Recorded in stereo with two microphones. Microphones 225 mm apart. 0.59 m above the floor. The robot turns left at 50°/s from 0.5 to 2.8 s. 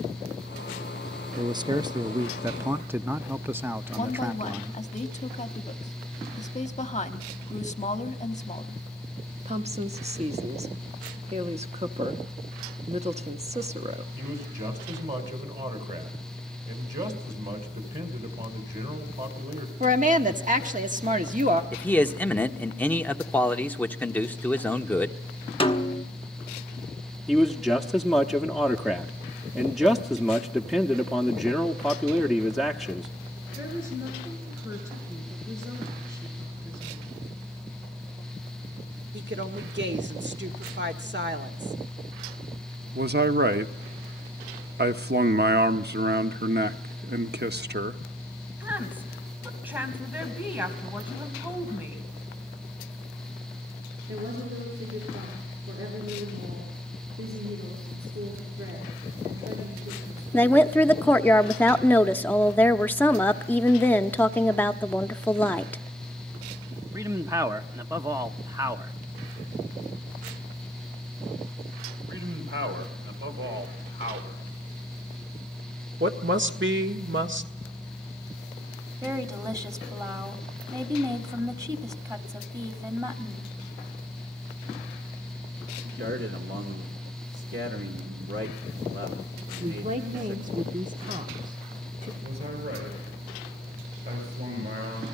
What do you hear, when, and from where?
1.4 s a man speaking: 20° right (ahead or behind), 0.5 m; by 4.8 s 10° right (ahead or behind), 0.5 m
4.0 s a woman speaking: 30° left (ahead or behind), 1.2 m
9.4 s a woman speaking: 30° right (ahead or behind), 1.0 m
14.2 s a man speaking: 35° right (ahead or behind), 2.5 m
19.8 s a woman speaking: 35° right (ahead or behind), 1.3 m
21.7 s a man speaking: 10° left (ahead or behind), 1.0 m
25.6 s a snare drum: 25° left (ahead or behind), 1.0 m
27.3 s a man speaking: centre (ahead or behind), 0.8 m
33.6 s a woman speaking: 15° right (ahead or behind), 8.5 m
39.1 s a woman speaking: 55° right (ahead or behind), 1.4 m
43.0 s a man speaking: 50° right (ahead or behind), 0.8 m
48.6 s a woman speaking: 5° right (ahead or behind), 3.5 m
54.1 s a woman speaking: 75° right (ahead or behind), 7 m
60.3 s a woman speaking: 10° left (ahead or behind), 0.7 m
66.9 s a man speaking: 15° right (ahead or behind), 0.8 m
72.1 s a man speaking: 60° right (ahead or behind), 3 m
76.0 s a woman speaking: 60° right (ahead or behind), 1.4 m
79.0 s a woman speaking: 15° right (ahead or behind), 1.5 m
85.8 s a man speaking: 60° right (ahead or behind), 1.6 m
89.6 s a woman speaking: 35° right (ahead or behind), 1.3 m
92.2 s a man speaking: 65° right (ahead or behind), 9.5 m